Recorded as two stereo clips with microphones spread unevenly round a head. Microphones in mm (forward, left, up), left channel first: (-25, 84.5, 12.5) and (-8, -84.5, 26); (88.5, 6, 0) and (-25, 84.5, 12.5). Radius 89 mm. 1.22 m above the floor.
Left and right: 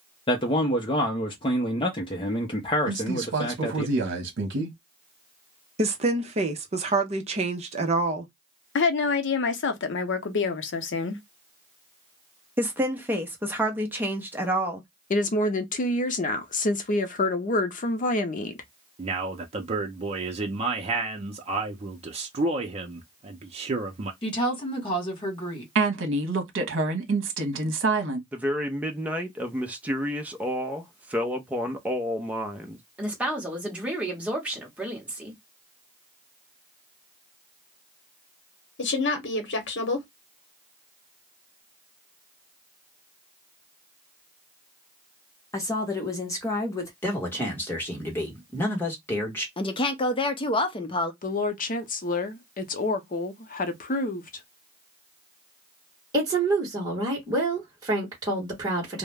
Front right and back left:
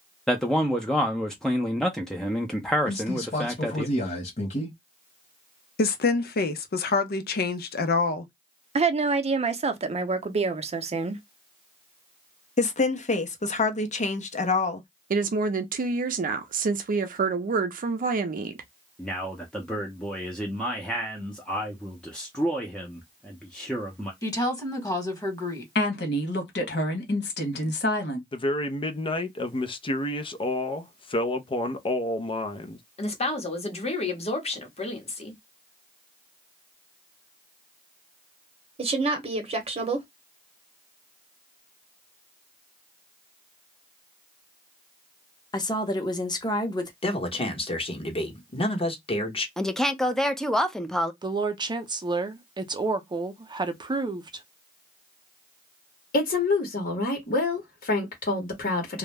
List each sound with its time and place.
0.3 s a man speaking: 45° left, 0.6 m
2.9 s a man speaking: 70° right, 0.9 m
5.8 s a woman speaking: 25° right, 0.6 m
8.8 s a woman speaking: 100° left, 0.6 m
12.6 s a woman speaking: 5° right, 0.7 m
15.1 s a woman speaking: 130° left, 0.5 m
19.0 s a man speaking: 105° right, 0.5 m
24.2 s a woman speaking: 30° left, 1.2 m
25.8 s a woman speaking: 60° right, 0.9 m
28.3 s a man speaking: straight ahead, 0.5 m
33.0 s a woman speaking: straight ahead, 1.1 m
38.8 s a woman speaking: 100° left, 0.9 m
45.5 s a woman speaking: 25° left, 0.9 m
47.0 s a man speaking: 15° left, 1.1 m
49.6 s a woman speaking: 50° left, 0.6 m
51.2 s a woman speaking: 90° left, 0.6 m
56.1 s a woman speaking: 15° right, 1.0 m